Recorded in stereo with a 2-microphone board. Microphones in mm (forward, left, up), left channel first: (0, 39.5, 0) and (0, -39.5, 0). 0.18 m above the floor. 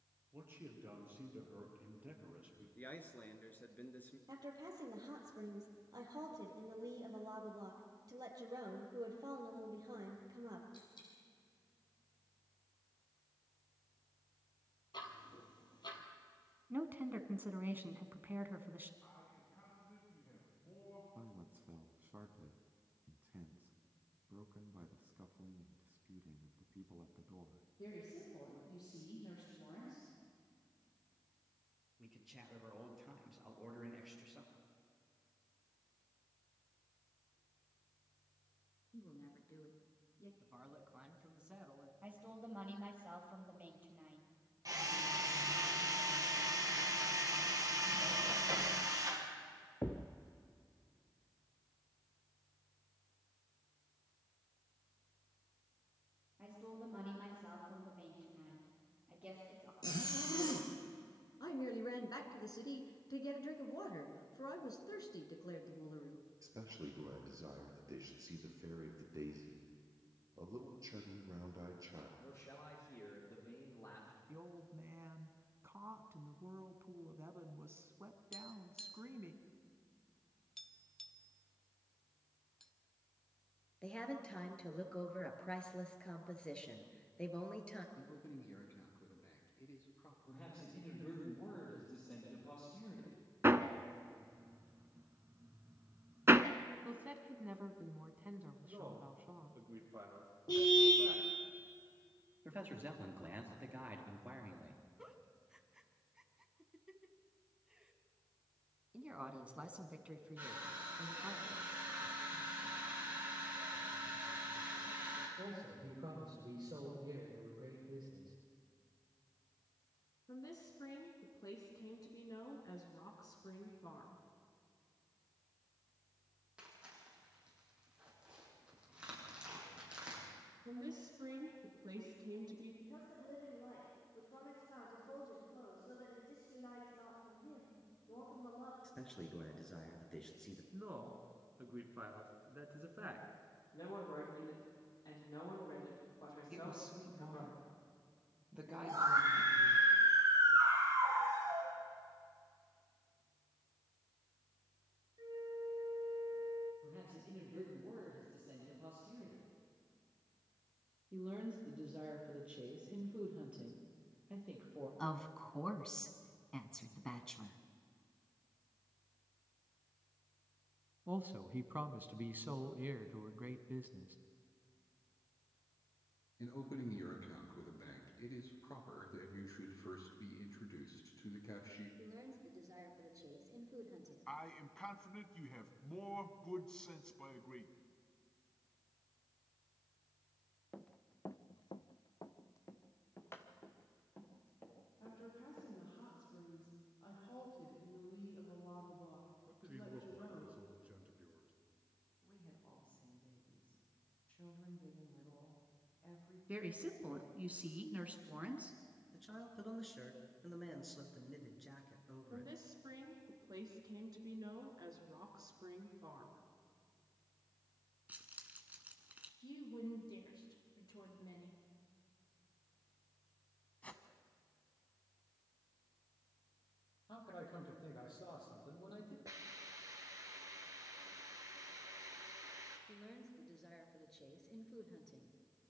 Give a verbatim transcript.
What she had done seemed to her indecorous. Be- The Icelanders had been dis- After passing the hot springs, I halted in the lee of a lava block to let Jerome, who had fallen a little behind, come up. No tender consideration had prepared her for the sh- I am confident we have more. Silence fell, sharply, intense, broken by the scuffling and disputing of the people at the door. Very simple, you see, Nurse Florence. We can chat over old times. I'll order an extra supper. You will never do it. Yet the varlet climbed from the saddle and I stole the money myself from the bank tonight. I stole the money myself from the bank tonight. I guess it's I nearly ran back to the city to get a drink of water, for I was thirsty, declared the Woolaroo. Especially do I desire that they should see the Fairy of the Daisy, a little chubby, round-eyed child. Nor shall I hear the vain laugh. The old man, caught in the whirlpool of Evan, was swept down, screaming. They haven't time to look over a priceless composition. They've only time. In opening your account with a bank, it is proper. Perhaps its inadvertent word has descended to posterity. Cosette had never been more tender with Jean Valjean. Agreed Poirot. Professor Zeppelin glanced at the guide inquiringly. In your audience lies some victory for you. When you fight Also, he promised we sold again your great business. From this spring, the place came to be known as Rock Spring Farm. From this spring, the place came to be... The trust of living light, which from its fount is bolted close, so that it disunites not from him, nor from the love... Especially do I desire that they should see the... No, agreed Poirot. That is a fact. No one wrote in it, and no one read it but herself. It was sweet water. The guide drank eagerly. Perhaps his inadvertent word has descended to posterity. He learns the desire for the chase in food hunting. I think for... Of course, answered the bachelor. Also, he promised to be sole heir to her great business. In opening your account with a bank, it is proper that you should first be introduced to the cashier. He learns the desire for the chase in food hunting. I am confident you have more good sense by agreement. After passing the hot springs, I halted in the lee of a lava block. What did he look like, this old gent of yours? We had all seen babies. Children big and little. Every... Very simple, you see, Nurse Florence. The child put on the shirt, and the man slipped a knitted jacket over From it. From this spring, the place came to be known as Rock Spring Farm. You wouldn't darest, retorted Minnie. How could I come to think I saw something when I didn't? He learns the desire for the chase in food hunting.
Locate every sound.
0.3 s a man speaking: 30° right (ahead or behind), 5.5 m; by 2.7 s 15° right (ahead or behind), 4.5 m
2.8 s a man speaking: 20° left (ahead or behind), 2 m
4.3 s a woman speaking: 55° right (ahead or behind), 4 m
10.7 s a dropped coin: 70° left (ahead or behind), 3.5 m
14.9 s ticking: 70° left (ahead or behind), 2.0 m
16.7 s a woman speaking: 25° right (ahead or behind), 1.2 m
19.0 s a man speaking: 35° left (ahead or behind), 8 m
21.1 s a man speaking: 25° right (ahead or behind), 1.1 m
27.8 s a woman speaking: 70° left (ahead or behind), 6.5 m
32.0 s a man speaking: centre (ahead or behind), 4 m
38.9 s a woman speaking: 40° left (ahead or behind), 3 m
40.4 s a man speaking: 15° right (ahead or behind), 1.8 m
42.0 s a woman speaking: 20° right (ahead or behind), 3.5 m
44.6 s a drill: 50° right (ahead or behind), 2.5 m
49.8 s a thud: 30° left (ahead or behind), 1.2 m
56.4 s a woman speaking: 20° right (ahead or behind), 4.5 m
59.8 s a zipper: 60° left (ahead or behind), 2.5 m
61.4 s a woman speaking: 55° left (ahead or behind), 2 m
66.4 s a man speaking: 45° right (ahead or behind), 3 m
72.2 s a man speaking: 40° left (ahead or behind), 7 m
74.3 s a woman speaking: 30° right (ahead or behind), 1.4 m
78.3 s tapping: 5° left (ahead or behind), 0.9 m
83.8 s a woman speaking: 15° left (ahead or behind), 2.5 m
88.0 s a man speaking: 40° left (ahead or behind), 4.5 m
90.3 s a man speaking: 30° left (ahead or behind), 7 m
93.4 s hammering: 30° right (ahead or behind), 0.7 m
96.8 s a woman speaking: 20° right (ahead or behind), 1.5 m
98.6 s a man speaking: 35° right (ahead or behind), 4.5 m
100.5 s a car horn: 55° left (ahead or behind), 4.5 m
102.5 s a man speaking: 25° right (ahead or behind), 3.5 m
105.0 s a giggle: 10° right (ahead or behind), 1.1 m
108.9 s a man speaking: 15° right (ahead or behind), 1.8 m
110.4 s crushing: 25° right (ahead or behind), 5 m
115.4 s a man speaking: 70° right (ahead or behind), 6.5 m
120.3 s a woman speaking: 50° left (ahead or behind), 2 m
126.6 s tearing paper: 15° right (ahead or behind), 6.5 m
130.7 s a woman speaking: 65° right (ahead or behind), 9.5 m
132.8 s a woman speaking: 60° left (ahead or behind), 6 m
138.8 s a man speaking: 5° left (ahead or behind), 2.5 m
140.7 s a man speaking: 25° right (ahead or behind), 1.9 m
143.7 s a woman speaking: 60° left (ahead or behind), 8.5 m
146.5 s a woman speaking: 15° right (ahead or behind), 5.5 m
148.8 s a scream: 50° right (ahead or behind), 6.5 m
155.2 s a flute: 65° right (ahead or behind), 1.9 m
156.8 s a man speaking: 30° right (ahead or behind), 7 m
161.1 s a woman speaking: 15° right (ahead or behind), 3.5 m
165.0 s a woman speaking: 10° left (ahead or behind), 1.1 m
171.1 s a man speaking: 25° right (ahead or behind), 1.1 m
176.4 s a man speaking: 50° left (ahead or behind), 3.5 m
182.0 s a woman speaking: 45° right (ahead or behind), 3.5 m
184.3 s a man speaking: 10° left (ahead or behind), 1.2 m
190.7 s running footsteps: 10° left (ahead or behind), 1.1 m; by 195.7 s 25° left (ahead or behind), 5 m
195.0 s a woman speaking: 70° left (ahead or behind), 6 m
199.5 s a man speaking: 20° right (ahead or behind), 2.5 m
202.2 s a woman speaking: 20° left (ahead or behind), 7 m
206.5 s a woman speaking: 20° right (ahead or behind), 1.9 m
209.1 s a man speaking: centre (ahead or behind), 3 m
212.3 s a woman speaking: 55° right (ahead or behind), 3 m
218.1 s keys jangling: 20° right (ahead or behind), 1.3 m
219.4 s a woman speaking: 65° left (ahead or behind), 3.5 m
223.8 s a whoosh: 20° left (ahead or behind), 1.1 m
227.1 s a man speaking: 70° left (ahead or behind), 5 m
229.2 s a hiss: 45° right (ahead or behind), 2.5 m
232.9 s a woman speaking: 5° left (ahead or behind), 3 m